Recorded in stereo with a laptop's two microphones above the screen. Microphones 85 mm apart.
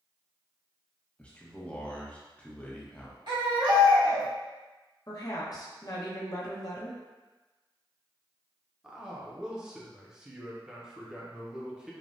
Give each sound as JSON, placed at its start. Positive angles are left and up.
{"t": 1.2, "sound": "a man speaking", "side_deg": 15, "distance_m": 0.8}
{"t": 3.3, "sound": "a baby crying", "side_deg": -70, "distance_m": 1.8}
{"t": 5.1, "sound": "a woman speaking", "side_deg": 45, "distance_m": 0.8}
{"t": 8.8, "sound": "a man speaking", "side_deg": -10, "distance_m": 0.5}